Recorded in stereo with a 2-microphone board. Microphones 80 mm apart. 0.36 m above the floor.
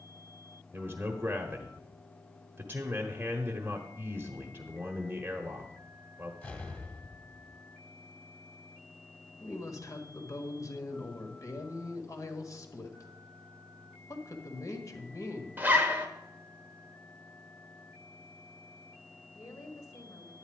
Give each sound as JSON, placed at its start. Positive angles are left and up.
{"t": 0.7, "sound": "a man speaking", "side_deg": -20, "distance_m": 1.0}
{"t": 6.4, "sound": "an explosion", "side_deg": 20, "distance_m": 1.8}
{"t": 9.4, "sound": "a woman speaking", "side_deg": 45, "distance_m": 1.5}
{"t": 15.6, "sound": "a zipper", "side_deg": -20, "distance_m": 1.1}
{"t": 19.4, "sound": "a woman speaking", "side_deg": 45, "distance_m": 1.6}